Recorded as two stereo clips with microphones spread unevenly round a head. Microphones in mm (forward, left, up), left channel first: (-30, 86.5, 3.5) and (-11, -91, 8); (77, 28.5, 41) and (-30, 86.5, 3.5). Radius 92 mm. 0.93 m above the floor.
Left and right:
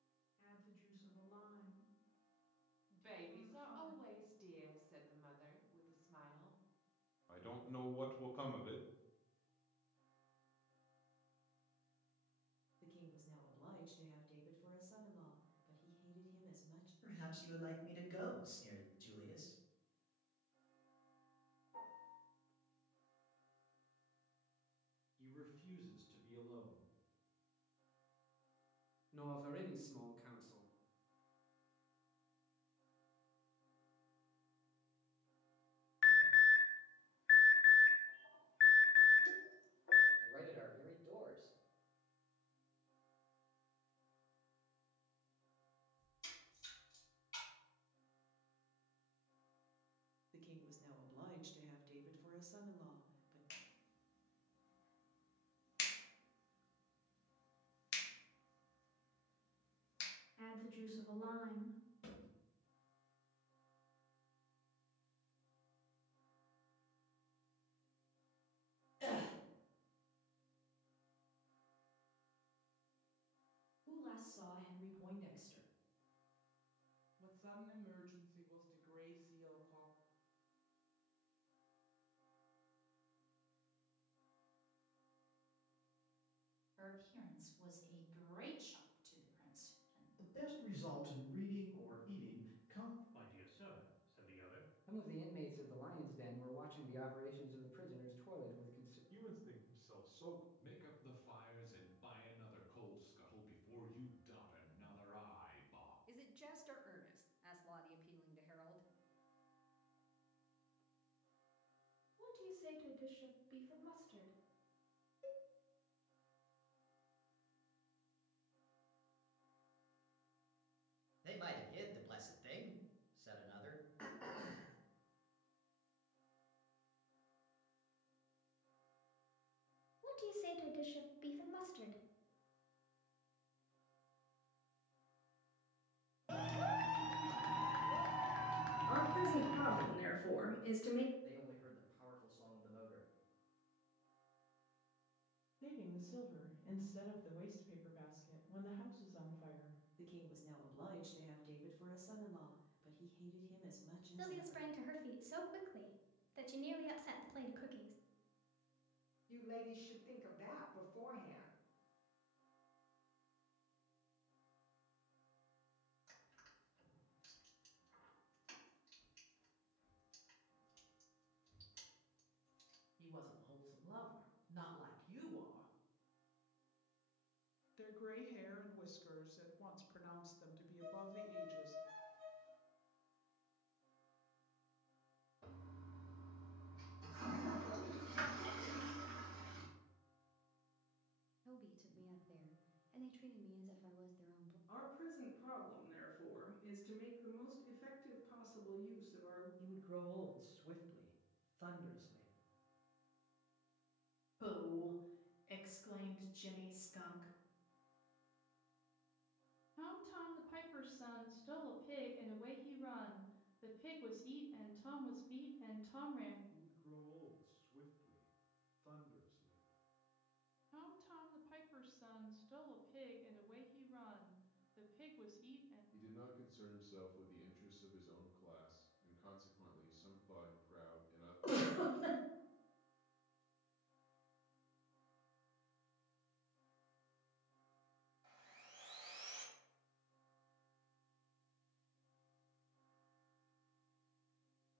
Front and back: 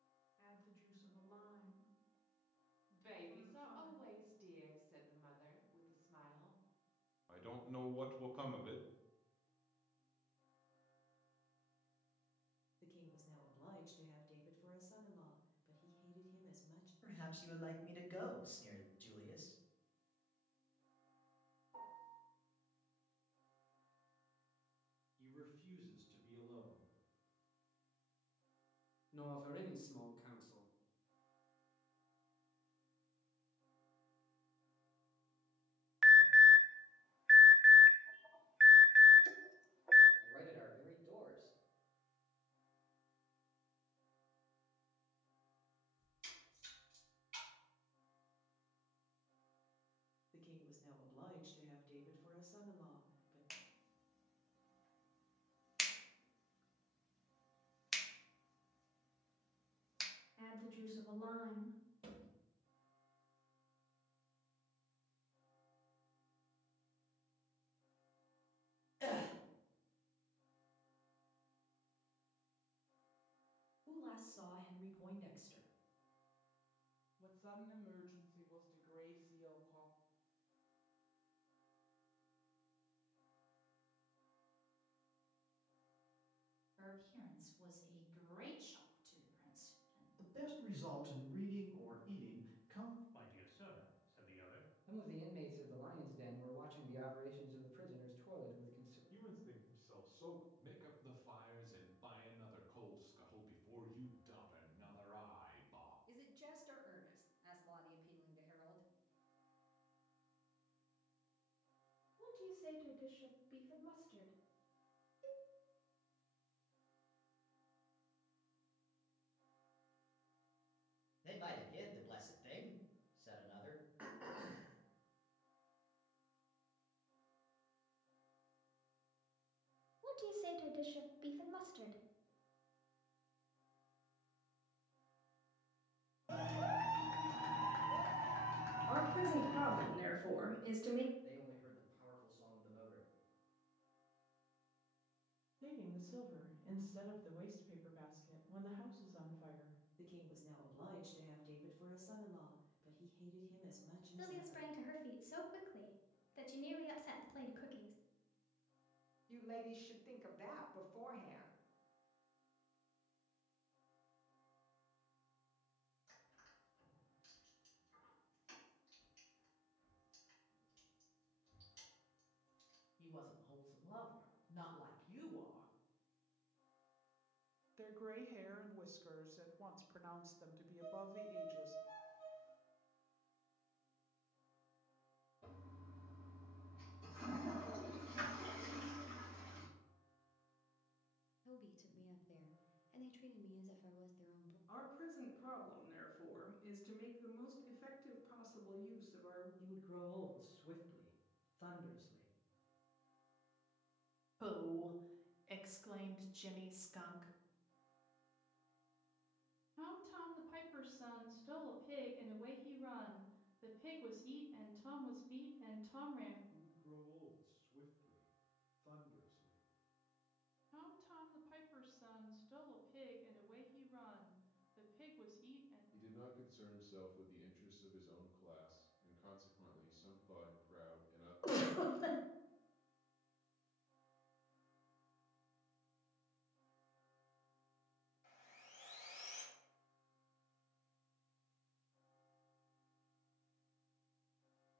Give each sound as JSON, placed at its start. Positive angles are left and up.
{"t": 0.4, "sound": "a woman speaking", "azimuth_deg": 40, "distance_m": 1.4}
{"t": 2.9, "sound": "a woman speaking", "azimuth_deg": -170, "distance_m": 1.0}
{"t": 7.3, "sound": "a man speaking", "azimuth_deg": 160, "distance_m": 0.6}
{"t": 12.8, "sound": "a woman speaking", "azimuth_deg": 45, "distance_m": 0.9}
{"t": 17.0, "sound": "a man speaking", "azimuth_deg": 55, "distance_m": 1.2}
{"t": 21.7, "sound": "a piano", "azimuth_deg": 105, "distance_m": 1.3}
{"t": 25.2, "sound": "a man speaking", "azimuth_deg": -170, "distance_m": 1.2}
{"t": 29.1, "sound": "a man speaking", "azimuth_deg": 15, "distance_m": 0.7}
{"t": 36.0, "sound": "an alarm", "azimuth_deg": 65, "distance_m": 0.5}
{"t": 40.2, "sound": "a man speaking", "azimuth_deg": -150, "distance_m": 1.7}
{"t": 46.0, "sound": "a splash", "azimuth_deg": 160, "distance_m": 1.3}
{"t": 50.3, "sound": "a woman speaking", "azimuth_deg": -115, "distance_m": 0.7}
{"t": 53.5, "sound": "a clap", "azimuth_deg": 65, "distance_m": 0.5}
{"t": 60.4, "sound": "a woman speaking", "azimuth_deg": 100, "distance_m": 1.6}
{"t": 62.0, "sound": "a thud", "azimuth_deg": 100, "distance_m": 1.1}
{"t": 69.0, "sound": "a gasp", "azimuth_deg": 35, "distance_m": 0.9}
{"t": 73.9, "sound": "a woman speaking", "azimuth_deg": 50, "distance_m": 1.1}
{"t": 77.2, "sound": "a woman speaking", "azimuth_deg": -90, "distance_m": 1.0}
{"t": 86.8, "sound": "a woman speaking", "azimuth_deg": -155, "distance_m": 1.9}
{"t": 90.2, "sound": "a man speaking", "azimuth_deg": 135, "distance_m": 1.4}
{"t": 93.1, "sound": "a man speaking", "azimuth_deg": 45, "distance_m": 1.3}
{"t": 94.9, "sound": "a man speaking", "azimuth_deg": 175, "distance_m": 0.8}
{"t": 99.1, "sound": "a man speaking", "azimuth_deg": -115, "distance_m": 0.8}
{"t": 100.6, "sound": "a man speaking", "azimuth_deg": 110, "distance_m": 1.3}
{"t": 106.1, "sound": "a woman speaking", "azimuth_deg": -170, "distance_m": 0.6}
{"t": 112.2, "sound": "a woman speaking", "azimuth_deg": -90, "distance_m": 1.1}
{"t": 115.2, "sound": "a cowbell", "azimuth_deg": 160, "distance_m": 0.6}
{"t": 121.2, "sound": "a man speaking", "azimuth_deg": -75, "distance_m": 0.8}
{"t": 124.0, "sound": "throat clearing", "azimuth_deg": 170, "distance_m": 0.6}
{"t": 130.0, "sound": "a woman speaking", "azimuth_deg": 130, "distance_m": 0.6}
{"t": 136.3, "sound": "a clap", "azimuth_deg": -170, "distance_m": 0.6}
{"t": 138.9, "sound": "a woman speaking", "azimuth_deg": 100, "distance_m": 1.3}
{"t": 141.2, "sound": "a man speaking", "azimuth_deg": -165, "distance_m": 0.7}
{"t": 145.6, "sound": "a woman speaking", "azimuth_deg": 140, "distance_m": 0.9}
{"t": 150.0, "sound": "a woman speaking", "azimuth_deg": -130, "distance_m": 1.1}
{"t": 154.2, "sound": "a woman speaking", "azimuth_deg": -50, "distance_m": 0.6}
{"t": 159.3, "sound": "a woman speaking", "azimuth_deg": 70, "distance_m": 1.1}
{"t": 166.1, "sound": "crushing", "azimuth_deg": -160, "distance_m": 2.0}
{"t": 173.0, "sound": "a woman speaking", "azimuth_deg": -65, "distance_m": 0.7}
{"t": 177.8, "sound": "a woman speaking", "azimuth_deg": 95, "distance_m": 0.6}
{"t": 180.8, "sound": "a violin", "azimuth_deg": -110, "distance_m": 1.9}
{"t": 185.4, "sound": "a toilet flushing", "azimuth_deg": -155, "distance_m": 1.5}
{"t": 191.4, "sound": "a woman speaking", "azimuth_deg": 0, "distance_m": 0.5}
{"t": 194.7, "sound": "a woman speaking", "azimuth_deg": 35, "distance_m": 1.2}
{"t": 199.6, "sound": "a man speaking", "azimuth_deg": -65, "distance_m": 0.8}
{"t": 204.4, "sound": "a woman speaking", "azimuth_deg": 85, "distance_m": 0.6}
{"t": 209.8, "sound": "a woman speaking", "azimuth_deg": 165, "distance_m": 0.6}
{"t": 216.5, "sound": "a man speaking", "azimuth_deg": -165, "distance_m": 1.4}
{"t": 220.7, "sound": "a woman speaking", "azimuth_deg": -170, "distance_m": 0.6}
{"t": 225.9, "sound": "a man speaking", "azimuth_deg": 30, "distance_m": 1.1}
{"t": 231.4, "sound": "a giggle", "azimuth_deg": 35, "distance_m": 0.7}
{"t": 238.2, "sound": "sawing", "azimuth_deg": -25, "distance_m": 0.7}